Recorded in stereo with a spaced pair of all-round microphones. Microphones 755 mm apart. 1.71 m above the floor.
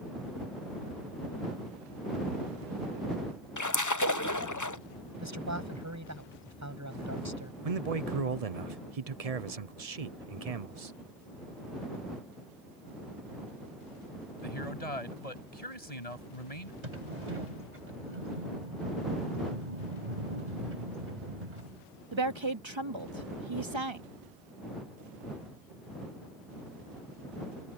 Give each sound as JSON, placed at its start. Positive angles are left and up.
{"t": 3.6, "sound": "a splash", "side_deg": 25}
{"t": 5.2, "sound": "a man speaking", "side_deg": -25}
{"t": 7.6, "sound": "a man speaking", "side_deg": -55}
{"t": 14.4, "sound": "a man speaking", "side_deg": 55}
{"t": 16.8, "sound": "a sliding door", "side_deg": -75}
{"t": 22.1, "sound": "a woman speaking", "side_deg": -40}